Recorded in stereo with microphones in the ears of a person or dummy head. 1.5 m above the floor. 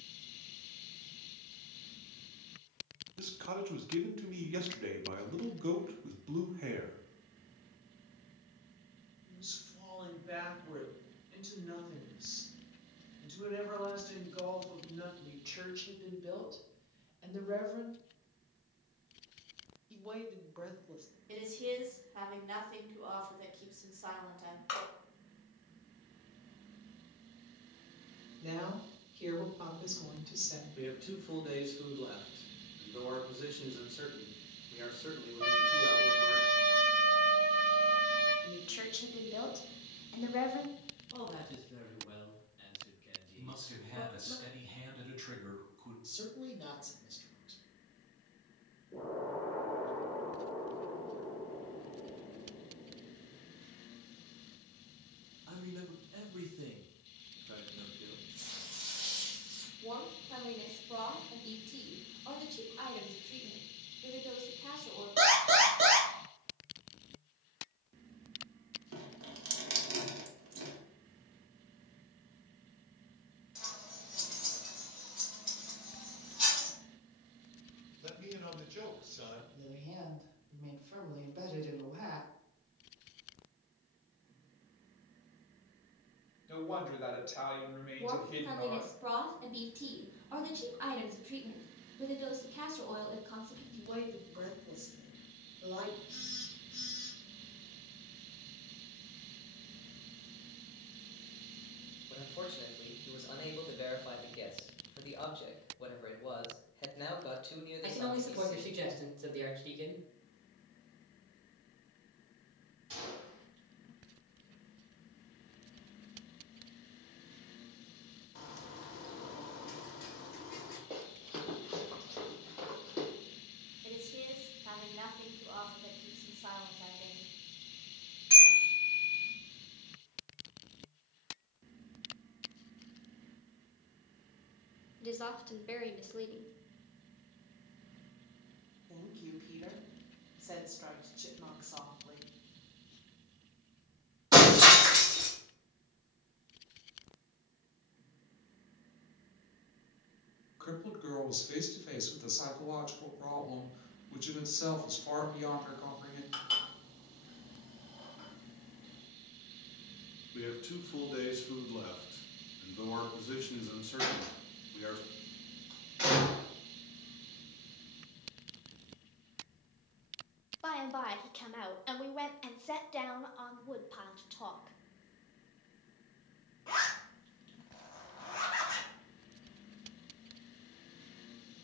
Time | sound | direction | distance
3.2 | a man speaking | 45° right (ahead or behind) | 0.6 m
9.2 | a woman speaking | 25° right (ahead or behind) | 2 m
15.2 | a woman speaking | 25° right (ahead or behind) | 1.7 m
19.9 | a woman speaking | 5° right (ahead or behind) | 0.6 m
21.3 | a woman speaking | 40° right (ahead or behind) | 0.9 m
24.7 | a splash | 45° left (ahead or behind) | 1.0 m
28.4 | a woman speaking | 30° right (ahead or behind) | 2.5 m
30.8 | a man speaking | 5° left (ahead or behind) | 1.0 m
35.4 | a trumpet | 45° right (ahead or behind) | 1.6 m
38.4 | a woman speaking | 60° left (ahead or behind) | 0.8 m
41.1 | a man speaking | 15° left (ahead or behind) | 2.5 m
43.4 | a man speaking | 25° right (ahead or behind) | 1.9 m
46.0 | a man speaking | centre (ahead or behind) | 2.5 m
48.9 | an explosion | 10° left (ahead or behind) | 0.9 m
55.5 | a man speaking | 85° right | 0.6 m
58.3 | tearing paper | 30° right (ahead or behind) | 2.0 m
59.8 | a woman speaking | 20° right (ahead or behind) | 2 m
65.2 | an alarm | 40° right (ahead or behind) | 1.4 m
68.9 | dripping | 90° right | 0.9 m
73.5 | scissors | centre (ahead or behind) | 1.5 m
78.0 | a man speaking | 60° right (ahead or behind) | 1.4 m
79.5 | a woman speaking | 50° right (ahead or behind) | 1.6 m
86.5 | a woman speaking | 10° left (ahead or behind) | 2 m
88.0 | a woman speaking | 15° right (ahead or behind) | 1.8 m
93.7 | a woman speaking | 45° right (ahead or behind) | 1.8 m
96.1 | a phone buzzing | 30° right (ahead or behind) | 1.7 m
102.1 | a man speaking | 25° left (ahead or behind) | 0.9 m
107.8 | a man speaking | 55° right (ahead or behind) | 0.9 m
112.9 | a gunshot | 35° right (ahead or behind) | 2 m
118.3 | a bird | 55° left (ahead or behind) | 0.9 m
120.9 | running footsteps | 10° right (ahead or behind) | 2 m
123.8 | a woman speaking | 35° right (ahead or behind) | 0.7 m
128.3 | a chime | 10° right (ahead or behind) | 1.3 m
135.0 | a woman speaking | 10° left (ahead or behind) | 0.6 m
138.9 | a woman speaking | 20° right (ahead or behind) | 1.1 m
144.3 | breaking glass | 20° right (ahead or behind) | 1.5 m
150.6 | a woman speaking | 70° left (ahead or behind) | 1.0 m
156.3 | dishes clattering | 5° left (ahead or behind) | 2.5 m
160.3 | a man speaking | 50° left (ahead or behind) | 0.7 m
164.0 | a door slam | 15° right (ahead or behind) | 0.7 m
170.6 | a woman speaking | 5° left (ahead or behind) | 0.6 m
176.7 | a zipper | 20° left (ahead or behind) | 0.9 m